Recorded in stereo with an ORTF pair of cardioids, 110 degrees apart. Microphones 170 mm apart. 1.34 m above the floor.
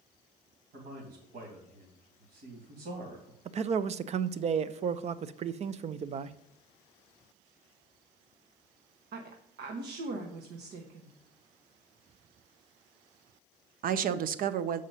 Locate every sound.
0.7 s a man speaking: 60° right, 3 m
3.5 s a man speaking: 40° right, 0.6 m
9.1 s a woman speaking: 70° right, 1.4 m
13.8 s a woman speaking: 55° right, 0.7 m